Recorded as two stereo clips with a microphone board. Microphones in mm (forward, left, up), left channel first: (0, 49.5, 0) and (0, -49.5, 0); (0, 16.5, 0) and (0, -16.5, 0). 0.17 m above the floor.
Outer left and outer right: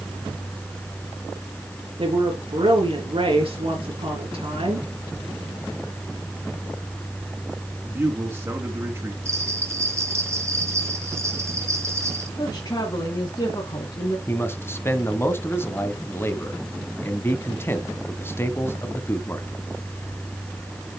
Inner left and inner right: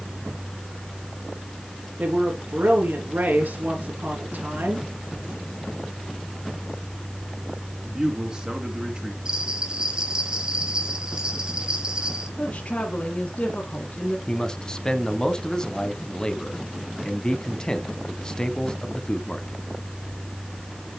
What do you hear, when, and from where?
2.0 s a woman speaking: 65° right (ahead or behind), 4 m
7.8 s a man speaking: 25° right (ahead or behind), 2 m
9.2 s a bell: 30° right (ahead or behind), 1.7 m
12.4 s a woman speaking: 40° left (ahead or behind), 1.7 m
14.3 s a man speaking: 25° left (ahead or behind), 1.1 m